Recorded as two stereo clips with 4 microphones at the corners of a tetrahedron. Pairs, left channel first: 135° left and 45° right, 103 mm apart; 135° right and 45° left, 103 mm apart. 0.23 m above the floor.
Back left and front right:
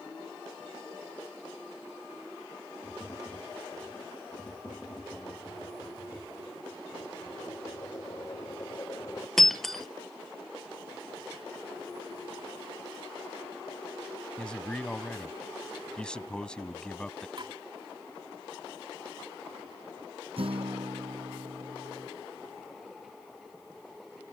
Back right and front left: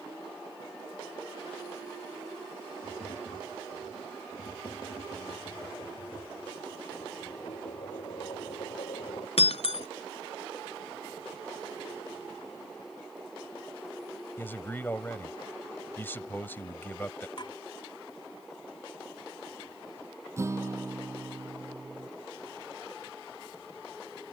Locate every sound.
2.8 s tapping: 160° right
9.4 s breaking glass: 135° right
14.4 s a man speaking: 160° right
17.4 s dishes clattering: 90° right
20.4 s a guitar: 15° right